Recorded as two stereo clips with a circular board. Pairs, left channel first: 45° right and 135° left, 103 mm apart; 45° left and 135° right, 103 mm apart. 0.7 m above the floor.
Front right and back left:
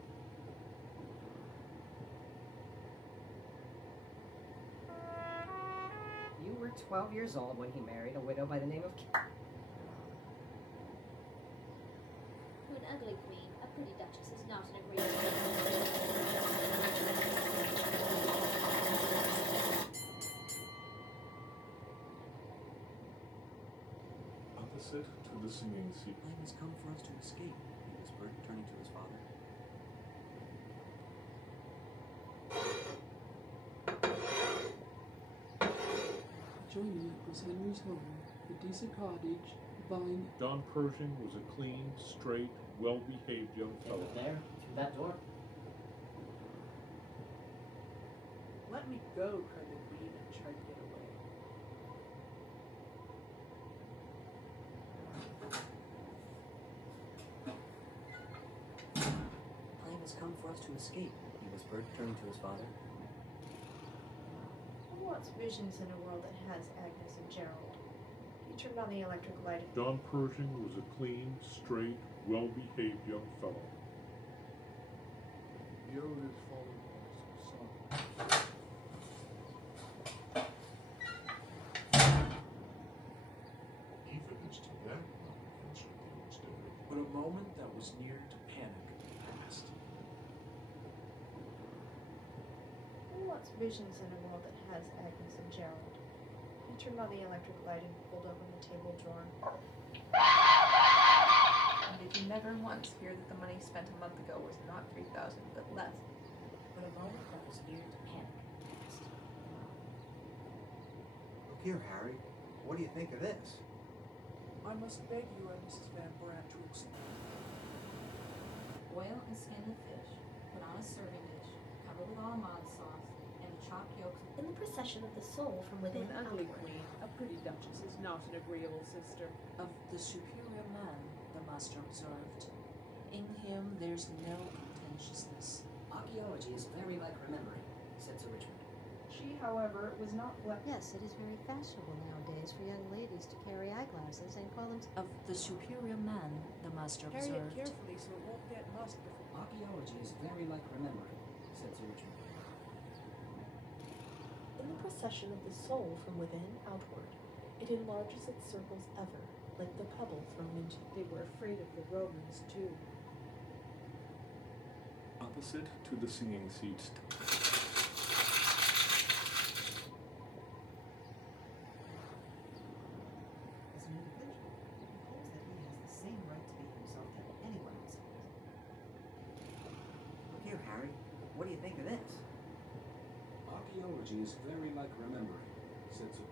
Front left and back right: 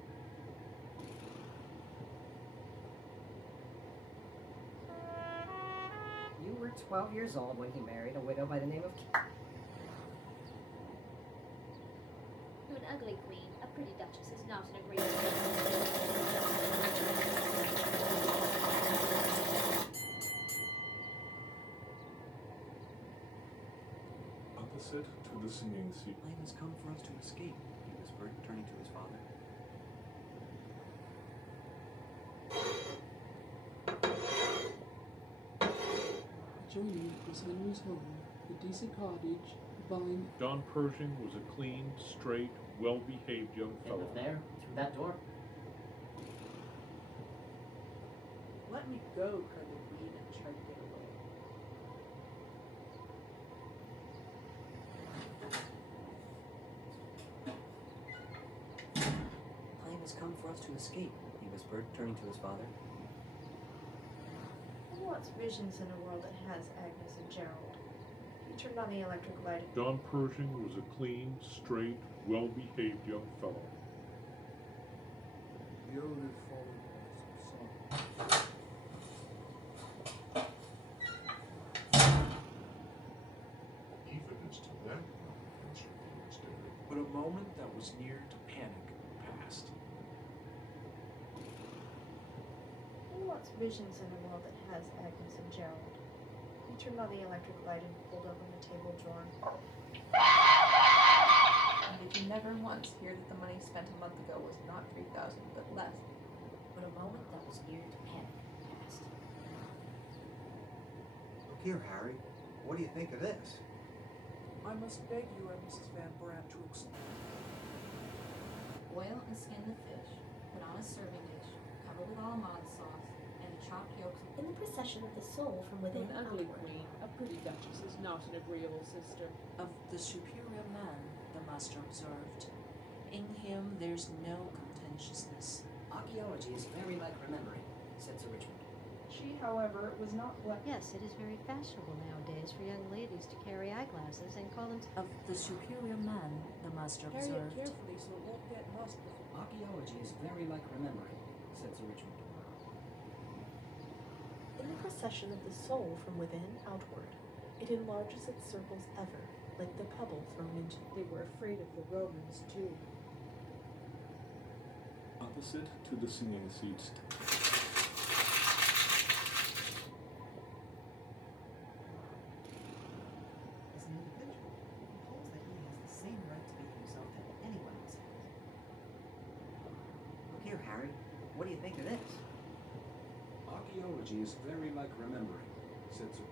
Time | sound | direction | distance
4.9 | a trumpet | 155° right | 0.9 m
6.4 | a man speaking | 165° right | 0.7 m
9.1 | a clap | 145° left | 1.7 m
12.7 | a woman speaking | 60° right | 1.1 m
15.0 | boiling | 160° left | 2 m
19.9 | a bell | 160° right | 2.5 m
24.6 | a man speaking | 170° left | 2.5 m
26.2 | a man speaking | 145° left | 1.0 m
32.5 | dishes clattering | 155° right | 1.5 m
36.6 | a woman speaking | 70° left | 0.7 m
40.4 | a man speaking | 150° left | 0.6 m
43.8 | a man speaking | 160° left | 2.5 m
48.7 | a woman speaking | 135° right | 1.4 m
55.1 | a dog barking | 160° right | 3 m
59.8 | a man speaking | straight behind | 3.5 m
64.9 | a woman speaking | 170° left | 3 m
69.8 | a man speaking | 70° right | 0.5 m
75.9 | a man speaking | 65° left | 0.7 m
77.9 | a dog barking | 130° right | 1.3 m
84.0 | a man speaking | straight behind | 3.5 m
86.9 | a man speaking | 145° left | 1.3 m
93.1 | a woman speaking | 175° left | 1.8 m
99.4 | a scream | 175° right | 3.5 m
101.9 | a woman speaking | 130° right | 1.5 m
106.8 | a man speaking | 175° left | 2.5 m
111.5 | a man speaking | straight behind | 2.5 m
114.6 | a woman speaking | 155° left | 1.7 m
116.9 | a hiss | 160° left | 2.5 m
118.9 | a woman speaking | 165° right | 3.5 m
124.4 | a woman speaking | 145° right | 1.7 m
125.9 | a woman speaking | 105° right | 0.8 m
129.6 | a woman speaking | 135° left | 1.2 m
135.9 | a man speaking | 160° left | 2.5 m
139.1 | a woman speaking | 165° right | 1.7 m
140.7 | a woman speaking | 25° right | 0.6 m
145.0 | a woman speaking | 35° left | 0.5 m
147.1 | a woman speaking | 135° right | 0.9 m
149.3 | a man speaking | 160° left | 3 m
154.6 | a woman speaking | 165° left | 2.0 m
160.9 | a woman speaking | 125° right | 1.0 m
165.2 | a man speaking | 40° left | 0.9 m
167.1 | crumpling | 165° left | 3.5 m
173.7 | a man speaking | straight behind | 3.5 m
180.3 | a man speaking | 110° left | 0.9 m
183.5 | a man speaking | 145° left | 1.1 m